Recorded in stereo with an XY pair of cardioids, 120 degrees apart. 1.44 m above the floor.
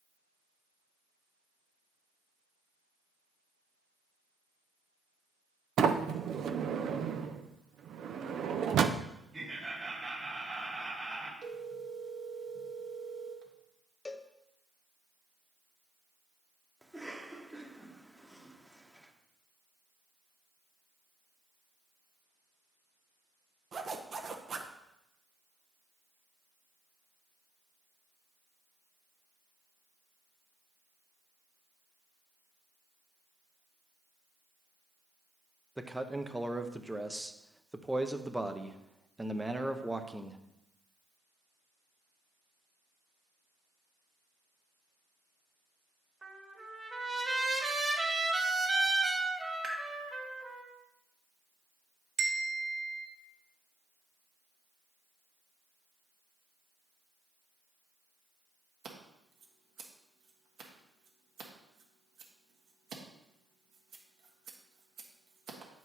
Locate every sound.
5.8 s a sliding door: 55° right, 0.5 m
9.3 s laughter: 25° right, 2 m
11.4 s a phone ringing: 65° right, 1.5 m
14.1 s a cowbell: 20° left, 0.5 m
16.8 s a cough: 10° right, 1.2 m
23.7 s a zipper: 40° right, 0.8 m
35.8 s a man speaking: 5° right, 0.7 m
46.2 s a trumpet: 20° right, 1.8 m
49.6 s tapping: 35° right, 1.7 m
52.2 s a bell: 65° right, 1.9 m
58.8 s scissors: 60° right, 1.5 m